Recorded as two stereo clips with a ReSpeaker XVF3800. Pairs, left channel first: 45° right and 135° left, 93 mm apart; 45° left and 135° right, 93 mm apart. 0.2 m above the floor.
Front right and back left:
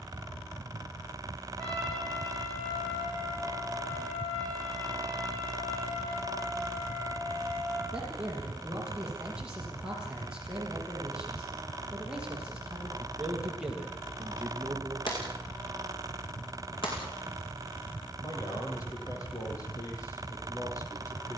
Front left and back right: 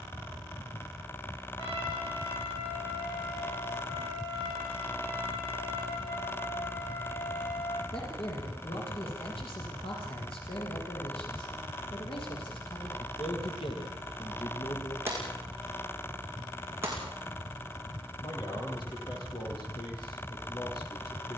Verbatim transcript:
Let in what is anxious and content during regulations for the resources coming up. Build together in good noble. My yarn is to press walls face with loss which appear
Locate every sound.
1.6 s a trumpet: 35° left, 9.5 m
7.9 s a man speaking: 55° left, 7.5 m
13.0 s a man speaking: 55° left, 4.5 m
15.1 s a drawer: 70° right, 6 m
18.2 s a man speaking: 10° left, 5.5 m